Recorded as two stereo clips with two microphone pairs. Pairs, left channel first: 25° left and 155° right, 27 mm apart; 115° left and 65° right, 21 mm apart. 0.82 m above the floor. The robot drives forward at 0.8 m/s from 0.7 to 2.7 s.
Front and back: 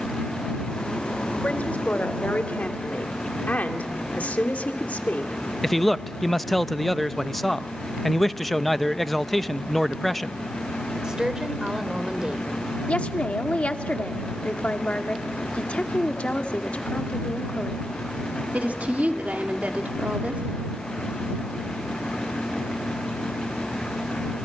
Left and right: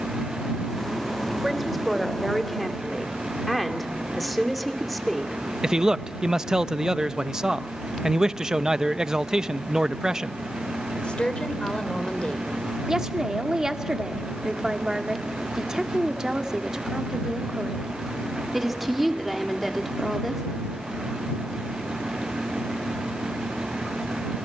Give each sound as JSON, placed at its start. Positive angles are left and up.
{"t": 1.4, "sound": "a man speaking", "azimuth_deg": 15, "distance_m": 3.0}
{"t": 5.6, "sound": "a man speaking", "azimuth_deg": -55, "distance_m": 0.5}
{"t": 11.0, "sound": "a woman speaking", "azimuth_deg": 140, "distance_m": 2.5}
{"t": 12.9, "sound": "a woman speaking", "azimuth_deg": -5, "distance_m": 1.9}
{"t": 18.5, "sound": "a woman speaking", "azimuth_deg": -155, "distance_m": 2.0}